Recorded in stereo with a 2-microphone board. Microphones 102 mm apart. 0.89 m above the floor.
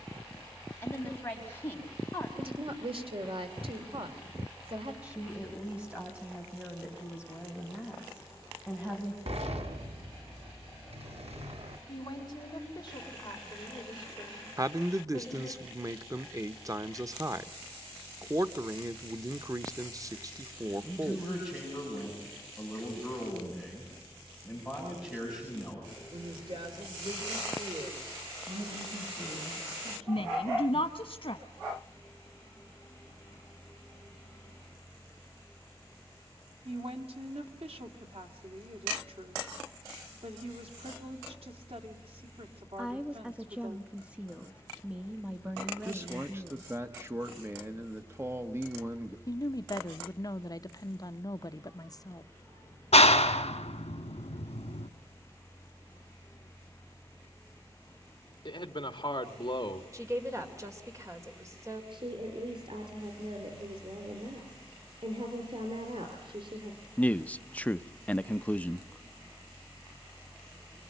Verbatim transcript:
And then the thread kinks hard. I did not wish to arrive too hot, so had he at least ought to have known that he was wearing a mask, and having... He went to an official capacity in the street. Adding the distance would make them eight times as high. Quartering it would increase them sixty-four fold. Into her chamber went a little girl one day, and by a chair she knelt. In his dazzled vision, Nay, do not distract. He went in an official capacity, it is true, but he was privileged to study the secrets of our I was as a gem concealed, me, my burning red. Just watch the fat, short man and the tall, lean one. He knew me better and would know that I depend on nobody but myself. It had been a hard blow. She gave it up just because it was so... She at least ought to have known that he was wearing a mask. And having found that out, she should have... News, truth, and a conclusion.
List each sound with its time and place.
0.8 s a woman speaking: 20° left (ahead or behind), 5 m
2.4 s a woman speaking: 65° right (ahead or behind), 3 m
5.0 s a woman speaking: 10° right (ahead or behind), 5.5 m
9.3 s a sliding door: 80° right, 1.3 m
11.9 s a woman speaking: 30° left (ahead or behind), 4 m
14.6 s a man speaking: 35° right (ahead or behind), 0.7 m
20.8 s a man speaking: 5° right (ahead or behind), 7.5 m
26.1 s a woman speaking: 50° right (ahead or behind), 3 m
28.5 s a woman speaking: 70° right (ahead or behind), 7.5 m
30.1 s a woman speaking: 60° left (ahead or behind), 1.0 m
36.6 s a woman speaking: 70° right (ahead or behind), 2.5 m
42.8 s a woman speaking: 10° right (ahead or behind), 1.2 m
45.9 s a man speaking: 25° right (ahead or behind), 1.1 m
49.3 s a woman speaking: 35° left (ahead or behind), 0.7 m
52.9 s a clap: 85° left, 1.1 m
58.5 s a man speaking: 45° left (ahead or behind), 2.0 m
59.9 s a woman speaking: 30° right (ahead or behind), 3 m
61.9 s a woman speaking: 60° right (ahead or behind), 3.5 m
67.0 s a man speaking: 15° left (ahead or behind), 0.6 m